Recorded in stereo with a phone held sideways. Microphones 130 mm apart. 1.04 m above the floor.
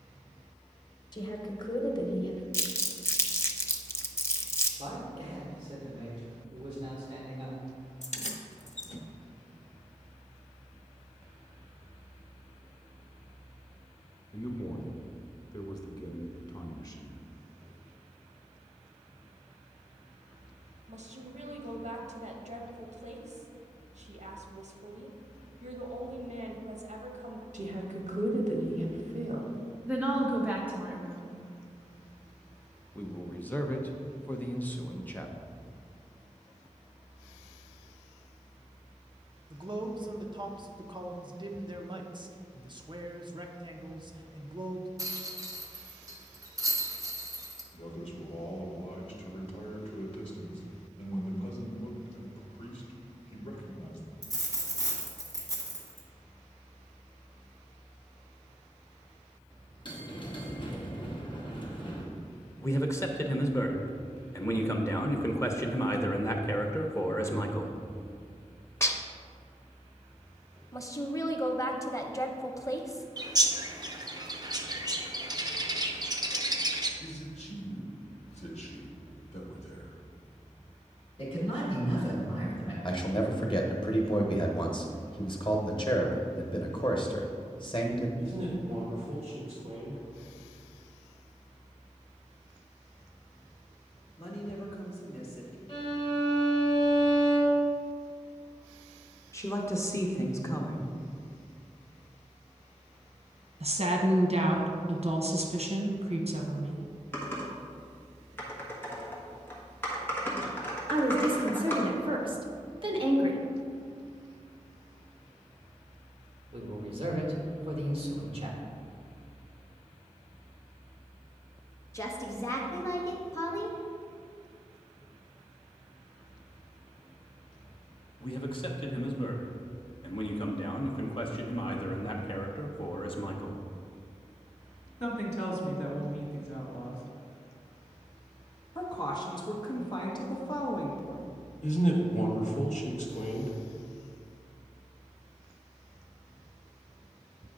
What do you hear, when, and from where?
1.1 s a woman speaking: 35° left (ahead or behind), 0.9 m
2.5 s crumpling: 20° left (ahead or behind), 0.6 m
4.8 s a man speaking: 40° right (ahead or behind), 1.4 m
8.0 s keys jangling: 60° left (ahead or behind), 0.8 m
14.3 s a man speaking: 30° left (ahead or behind), 0.9 m
20.9 s a woman speaking: 65° right (ahead or behind), 1.1 m
27.5 s a woman speaking: 65° right (ahead or behind), 1.3 m
29.9 s a woman speaking: 10° right (ahead or behind), 0.7 m
33.0 s a man speaking: 15° left (ahead or behind), 0.6 m
39.5 s a man speaking: 35° right (ahead or behind), 0.7 m
45.0 s a rattle: 25° right (ahead or behind), 0.8 m
47.7 s a man speaking: 45° left (ahead or behind), 1.5 m
54.2 s a dropped coin: 25° left (ahead or behind), 1.5 m
59.9 s a bell: 40° left (ahead or behind), 1.2 m
62.6 s a man speaking: 20° left (ahead or behind), 0.6 m
68.8 s dishes clattering: 20° left (ahead or behind), 0.5 m
70.7 s a woman speaking: 25° left (ahead or behind), 0.7 m
73.2 s a bird: 30° right (ahead or behind), 0.6 m
77.0 s a man speaking: 50° left (ahead or behind), 1.1 m
81.2 s a man speaking: 45° left (ahead or behind), 3 m
82.8 s a man speaking: 40° left (ahead or behind), 1.0 m
88.2 s a man speaking: 45° right (ahead or behind), 1.2 m
94.2 s a woman speaking: 50° left (ahead or behind), 1.8 m
95.7 s a violin: 40° left (ahead or behind), 1.6 m
99.3 s a woman speaking: 20° left (ahead or behind), 0.7 m
103.6 s a woman speaking: 55° right (ahead or behind), 0.9 m
107.1 s typing on a keyboard: 15° left (ahead or behind), 1.4 m
110.9 s a woman speaking: 40° right (ahead or behind), 1.1 m
116.5 s a man speaking: 45° right (ahead or behind), 1.5 m
121.9 s a woman speaking: 25° left (ahead or behind), 1.1 m
128.2 s a man speaking: 40° left (ahead or behind), 0.9 m
135.0 s a woman speaking: 55° left (ahead or behind), 1.8 m
138.8 s a woman speaking: 35° left (ahead or behind), 0.9 m
141.6 s a man speaking: 65° left (ahead or behind), 1.3 m